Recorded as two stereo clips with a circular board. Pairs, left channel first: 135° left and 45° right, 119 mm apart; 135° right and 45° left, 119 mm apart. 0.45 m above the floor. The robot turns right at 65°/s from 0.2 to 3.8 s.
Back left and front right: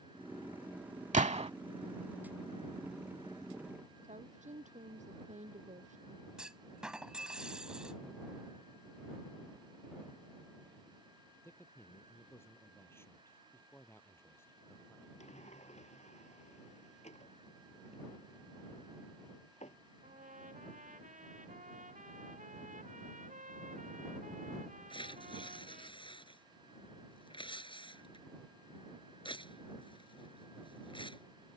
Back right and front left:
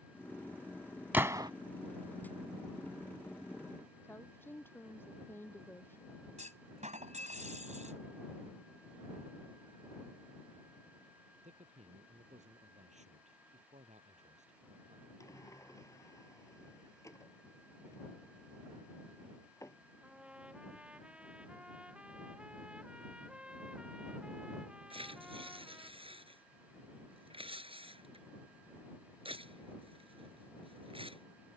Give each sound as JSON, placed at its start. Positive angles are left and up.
{"t": 1.1, "sound": "a gunshot", "azimuth_deg": -30}
{"t": 4.0, "sound": "a woman speaking", "azimuth_deg": -65}
{"t": 6.4, "sound": "a clunk", "azimuth_deg": 40}
{"t": 11.4, "sound": "a man speaking", "azimuth_deg": 65}
{"t": 15.2, "sound": "a sliding door", "azimuth_deg": 160}
{"t": 20.0, "sound": "a trumpet", "azimuth_deg": -40}
{"t": 24.9, "sound": "tearing paper", "azimuth_deg": 85}